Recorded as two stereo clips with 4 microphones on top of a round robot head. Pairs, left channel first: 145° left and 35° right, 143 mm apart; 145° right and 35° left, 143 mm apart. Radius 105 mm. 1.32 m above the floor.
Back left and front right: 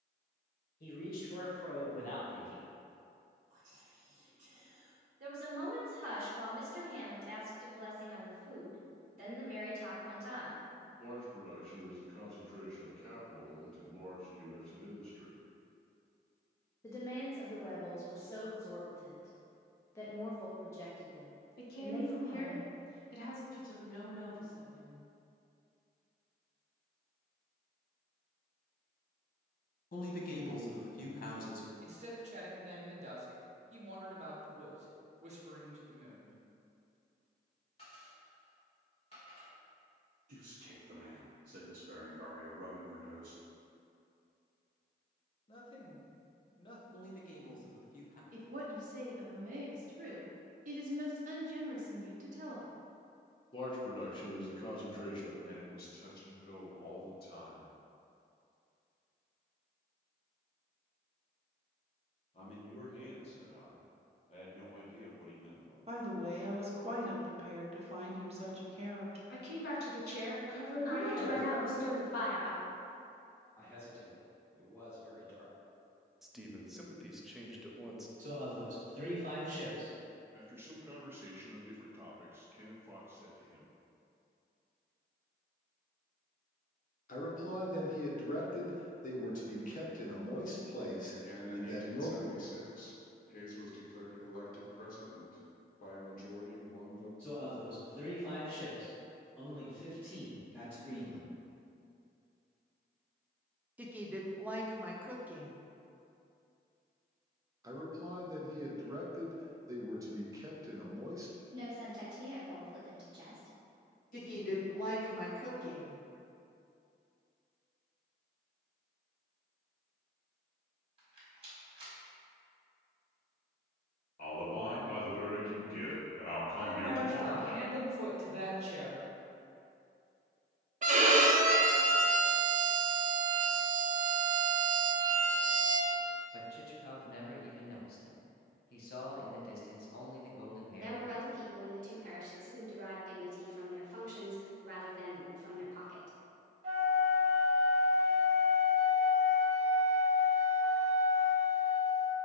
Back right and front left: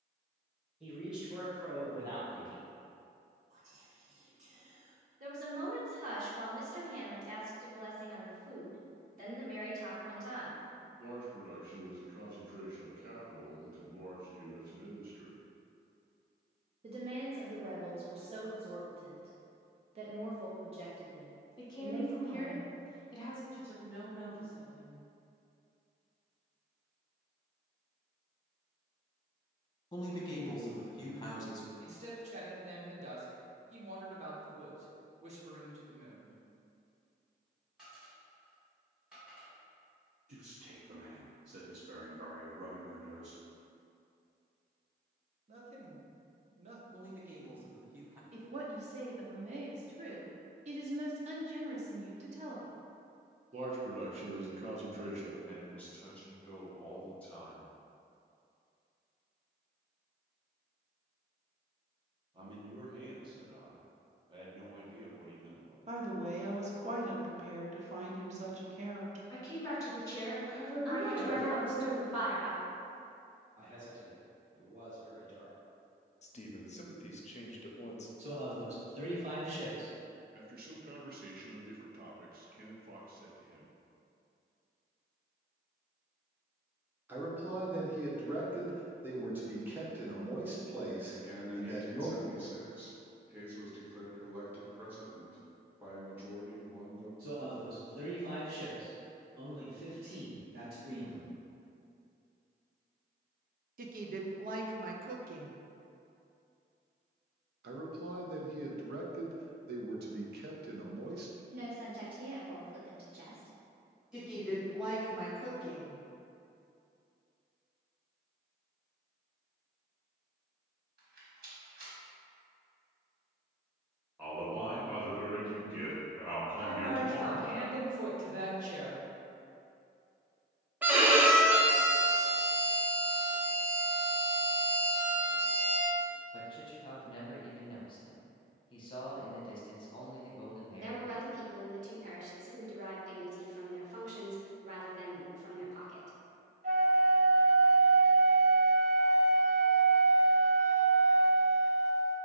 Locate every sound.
0.8 s a man speaking: 125° left, 1.5 m; by 2.7 s 90° left, 0.6 m
3.5 s whispering: 5° right, 1.4 m
5.2 s a woman speaking: 5° left, 1.2 m
11.0 s a man speaking: 60° left, 1.6 m
16.8 s a woman speaking: 75° left, 0.6 m
21.6 s a woman speaking: 155° left, 1.0 m
23.5 s a woman speaking: 110° left, 1.5 m
29.9 s a man speaking: 155° left, 1.0 m
31.8 s a man speaking: straight ahead, 1.1 m
37.8 s a dropped coin: 120° left, 1.3 m
40.3 s a man speaking: straight ahead, 0.6 m
45.5 s a man speaking: 85° left, 0.7 m
46.9 s a man speaking: 115° left, 1.0 m
48.3 s a woman speaking: 5° right, 0.7 m
53.5 s a man speaking: 85° left, 0.7 m
55.4 s a man speaking: 135° left, 1.2 m
62.3 s a man speaking: 95° left, 1.1 m
65.9 s a woman speaking: 5° left, 1.0 m
69.3 s a woman speaking: 150° left, 1.2 m
70.8 s a woman speaking: 120° left, 1.6 m
73.6 s a man speaking: 70° left, 2.0 m
76.2 s a man speaking: 125° right, 0.7 m
78.2 s a man speaking: 5° right, 1.2 m
80.3 s a man speaking: 40° left, 0.9 m
87.1 s a man speaking: 115° left, 1.0 m
91.1 s a man speaking: 115° left, 1.3 m
97.2 s a man speaking: 55° left, 1.1 m
103.8 s a woman speaking: 40° left, 0.7 m
107.6 s a man speaking: 30° left, 0.7 m
111.5 s a woman speaking: 15° left, 1.0 m
114.1 s a woman speaking: 120° left, 1.8 m
121.0 s a rattle: 15° left, 1.4 m
124.2 s a man speaking: 115° left, 1.7 m
126.6 s a man speaking: 5° left, 1.3 m
130.8 s a violin: 40° right, 0.6 m
136.3 s a man speaking: 160° left, 0.8 m
140.8 s a woman speaking: 5° right, 1.1 m
146.6 s a flute: 5° left, 1.0 m